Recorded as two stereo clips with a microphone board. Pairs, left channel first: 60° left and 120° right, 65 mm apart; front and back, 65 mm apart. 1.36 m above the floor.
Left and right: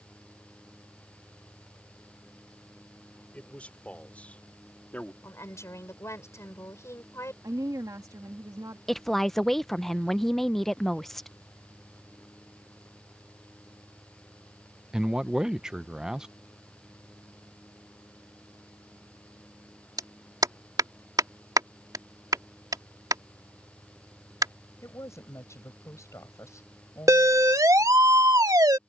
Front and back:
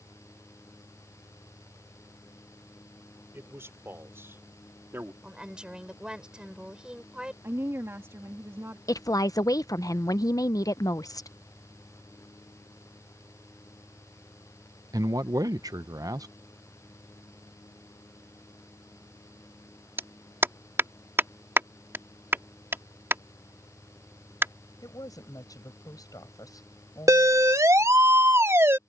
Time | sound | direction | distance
3.3 | a man speaking | 130° left | ?
5.2 | a woman speaking | 100° left | ?
7.4 | a woman speaking | 135° right | ?
8.9 | a woman speaking | 25° right | ?
14.9 | a man speaking | 160° left | ?
20.0 | a clap | 130° right | ?
24.8 | a woman speaking | 20° left | ?
27.1 | a siren | 150° right | ?